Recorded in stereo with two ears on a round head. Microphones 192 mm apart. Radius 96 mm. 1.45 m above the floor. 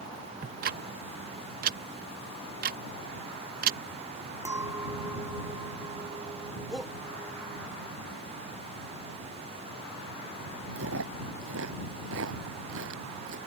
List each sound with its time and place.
0.4 s ticking: 45° right (ahead or behind)
4.5 s a clink: 15° right (ahead or behind)
6.7 s a shout: centre (ahead or behind)
10.8 s chewing: 65° right (ahead or behind)